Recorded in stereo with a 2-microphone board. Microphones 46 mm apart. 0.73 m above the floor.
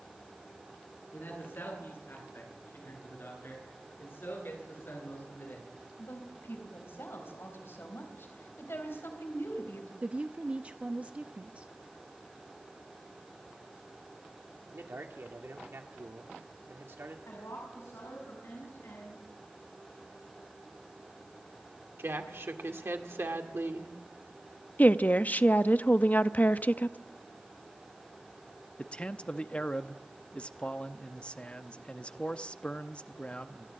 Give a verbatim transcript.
It has a southeast aspect figured to the doctor, and so gets the sun most of the day. But the people themselves alter so much that there is something new to view. The view from each one was different. In the dark, he had evidently got fuel and had started. I walked the cellar from end to end. Jack shook his head sadly. Here, dear, she added, holding out a pair of teacups. The tent of the Arab is fallen in the sands, and his horse spurns the ground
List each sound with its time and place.
1.1 s a man speaking: 50° left (ahead or behind), 9 m; by 5.6 s 55° left (ahead or behind), 11.5 m
6.0 s a woman speaking: 60° left (ahead or behind), 4 m
10.0 s a woman speaking: 30° right (ahead or behind), 0.6 m
14.7 s a man speaking: 60° right (ahead or behind), 2 m
17.3 s a woman speaking: 80° left, 7 m
22.0 s a woman speaking: 60° right (ahead or behind), 2 m
24.8 s a woman speaking: 40° left (ahead or behind), 0.5 m
28.8 s a man speaking: 25° left (ahead or behind), 0.7 m